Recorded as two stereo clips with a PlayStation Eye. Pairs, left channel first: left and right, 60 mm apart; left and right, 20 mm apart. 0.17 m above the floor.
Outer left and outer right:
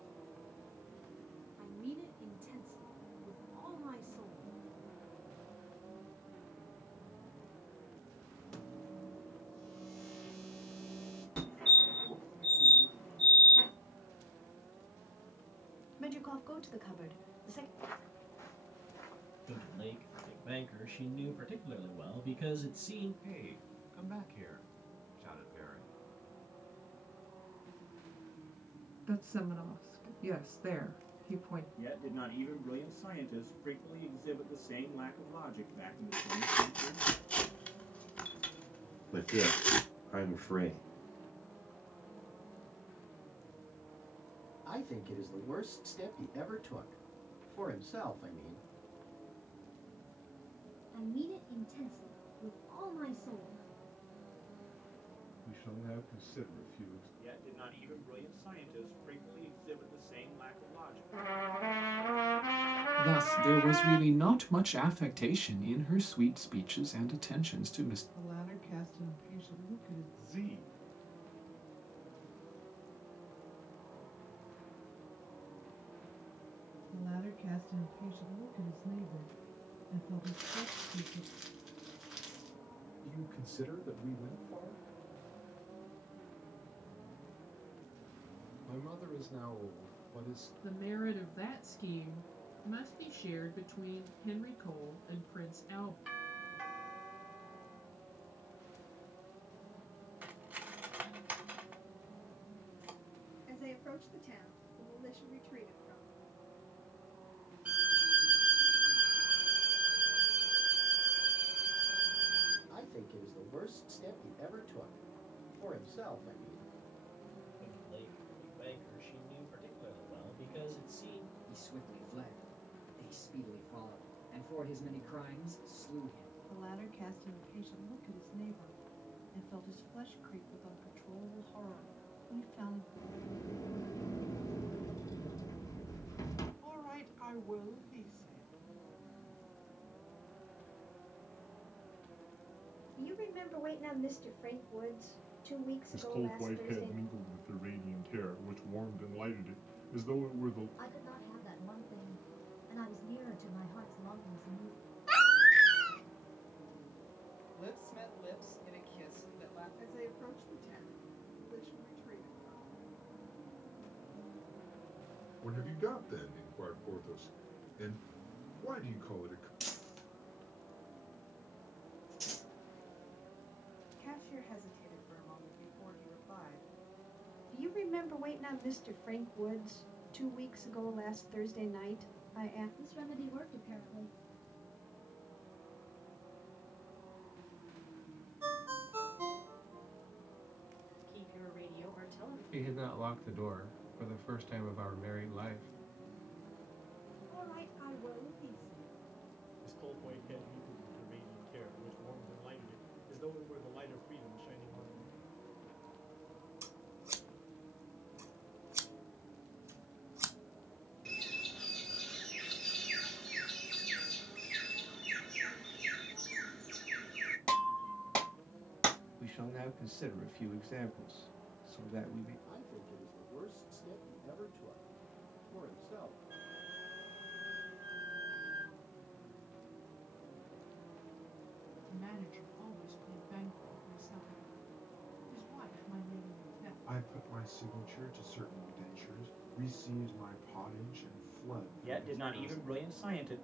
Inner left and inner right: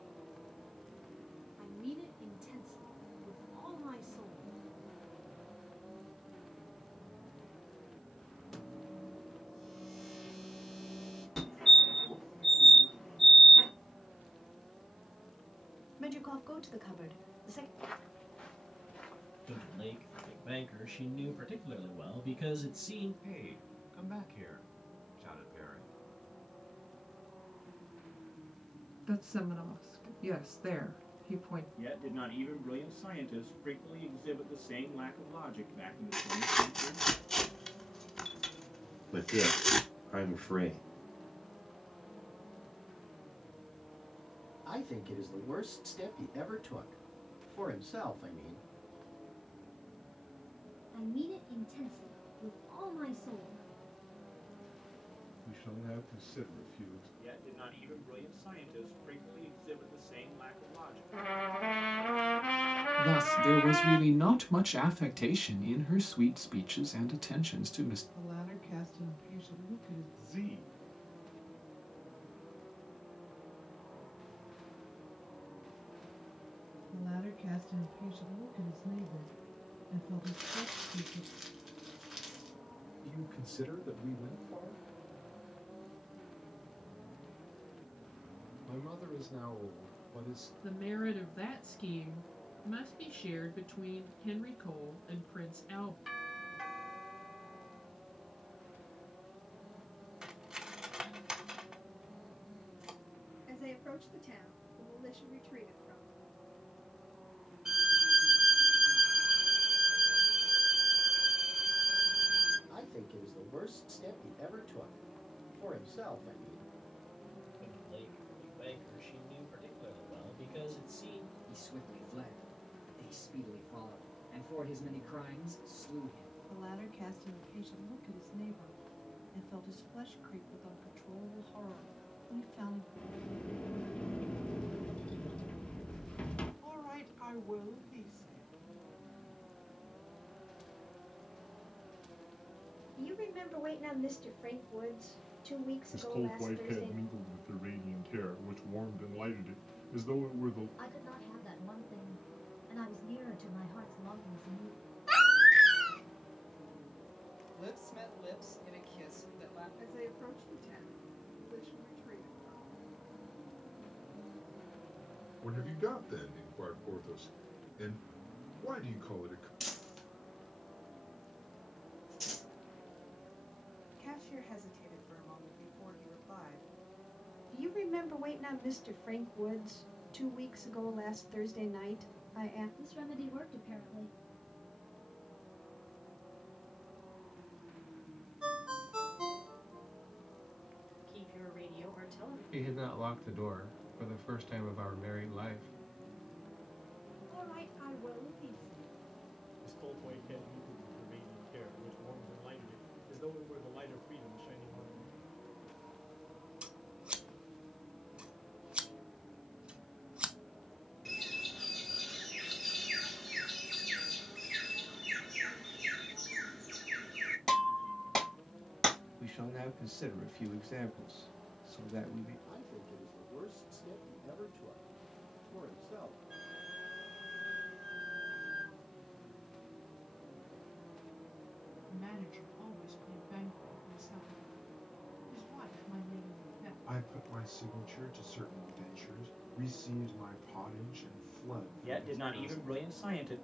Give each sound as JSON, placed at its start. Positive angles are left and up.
{"t": 1.6, "sound": "a woman speaking", "side_deg": -30, "distance_m": 2.0}
{"t": 8.5, "sound": "a microwave", "side_deg": 10, "distance_m": 3.0}
{"t": 11.4, "sound": "a fire alarm", "side_deg": 15, "distance_m": 2.5}
{"t": 16.0, "sound": "a woman speaking", "side_deg": 15, "distance_m": 1.2}
{"t": 17.8, "sound": "footsteps", "side_deg": 30, "distance_m": 1.3}
{"t": 19.5, "sound": "a man speaking", "side_deg": -25, "distance_m": 3.0}
{"t": 23.2, "sound": "a man speaking", "side_deg": -20, "distance_m": 1.5}
{"t": 29.1, "sound": "a woman speaking", "side_deg": -35, "distance_m": 1.7}
{"t": 31.8, "sound": "a man speaking", "side_deg": 60, "distance_m": 2.0}
{"t": 36.1, "sound": "tearing paper", "side_deg": 25, "distance_m": 0.5}
{"t": 39.1, "sound": "a man speaking", "side_deg": 40, "distance_m": 2.0}
{"t": 44.6, "sound": "a man speaking", "side_deg": 20, "distance_m": 3.5}
{"t": 50.9, "sound": "a woman speaking", "side_deg": 20, "distance_m": 2.0}
{"t": 55.5, "sound": "a man speaking", "side_deg": 20, "distance_m": 1.7}
{"t": 57.2, "sound": "a man speaking", "side_deg": -20, "distance_m": 1.4}
{"t": 61.1, "sound": "a trumpet", "side_deg": 70, "distance_m": 2.5}
{"t": 63.0, "sound": "a man speaking", "side_deg": -10, "distance_m": 1.2}
{"t": 68.2, "sound": "a woman speaking", "side_deg": 5, "distance_m": 1.0}
{"t": 70.2, "sound": "a man speaking", "side_deg": -5, "distance_m": 1.3}
{"t": 76.9, "sound": "a woman speaking", "side_deg": -35, "distance_m": 1.8}
{"t": 80.2, "sound": "crumpling", "side_deg": -10, "distance_m": 1.4}
{"t": 83.0, "sound": "a man speaking", "side_deg": 20, "distance_m": 3.0}
{"t": 88.7, "sound": "a man speaking", "side_deg": -20, "distance_m": 1.4}
{"t": 90.6, "sound": "a woman speaking", "side_deg": 60, "distance_m": 1.9}
{"t": 96.1, "sound": "a doorbell", "side_deg": -10, "distance_m": 2.5}
{"t": 100.2, "sound": "cutlery clinking", "side_deg": -30, "distance_m": 0.7}
{"t": 103.5, "sound": "a woman speaking", "side_deg": 15, "distance_m": 3.0}
{"t": 107.7, "sound": "a violin", "side_deg": -25, "distance_m": 1.1}
{"t": 112.7, "sound": "a man speaking", "side_deg": 15, "distance_m": 3.0}
{"t": 117.6, "sound": "a man speaking", "side_deg": 15, "distance_m": 3.0}
{"t": 121.5, "sound": "a man speaking", "side_deg": 25, "distance_m": 2.5}
{"t": 126.5, "sound": "a woman speaking", "side_deg": 20, "distance_m": 1.2}
{"t": 133.0, "sound": "a sliding door", "side_deg": 75, "distance_m": 0.6}
{"t": 136.6, "sound": "a woman speaking", "side_deg": 10, "distance_m": 1.2}
{"t": 143.0, "sound": "a woman speaking", "side_deg": 25, "distance_m": 2.5}
{"t": 145.9, "sound": "a man speaking", "side_deg": -10, "distance_m": 1.2}
{"t": 150.8, "sound": "a woman speaking", "side_deg": 50, "distance_m": 1.8}
{"t": 155.1, "sound": "a baby crying", "side_deg": 5, "distance_m": 0.9}
{"t": 157.6, "sound": "a woman speaking", "side_deg": 20, "distance_m": 1.2}
{"t": 159.8, "sound": "a woman speaking", "side_deg": 10, "distance_m": 3.0}
{"t": 165.4, "sound": "a man speaking", "side_deg": 20, "distance_m": 3.5}
{"t": 169.6, "sound": "crumpling", "side_deg": 0, "distance_m": 1.4}
{"t": 173.9, "sound": "a woman speaking", "side_deg": 30, "distance_m": 1.3}
{"t": 177.5, "sound": "a woman speaking", "side_deg": 15, "distance_m": 1.0}
{"t": 182.8, "sound": "a woman speaking", "side_deg": 30, "distance_m": 1.5}
{"t": 188.4, "sound": "a ringtone", "side_deg": -40, "distance_m": 0.6}
{"t": 191.1, "sound": "a woman speaking", "side_deg": 30, "distance_m": 2.5}
{"t": 192.5, "sound": "a man speaking", "side_deg": -25, "distance_m": 1.1}
{"t": 197.3, "sound": "a woman speaking", "side_deg": 45, "distance_m": 2.0}
{"t": 199.6, "sound": "a man speaking", "side_deg": -5, "distance_m": 1.0}
{"t": 206.6, "sound": "scissors", "side_deg": -55, "distance_m": 0.5}
{"t": 211.1, "sound": "a bird", "side_deg": 5, "distance_m": 0.5}
{"t": 217.5, "sound": "breaking glass", "side_deg": 15, "distance_m": 3.0}
{"t": 219.2, "sound": "a man speaking", "side_deg": -20, "distance_m": 1.0}
{"t": 222.4, "sound": "a man speaking", "side_deg": 10, "distance_m": 2.5}
{"t": 226.3, "sound": "a flute", "side_deg": -35, "distance_m": 2.5}
{"t": 231.9, "sound": "a woman speaking", "side_deg": -25, "distance_m": 3.0}
{"t": 236.9, "sound": "a man speaking", "side_deg": 10, "distance_m": 3.5}
{"t": 241.8, "sound": "a man speaking", "side_deg": -15, "distance_m": 1.2}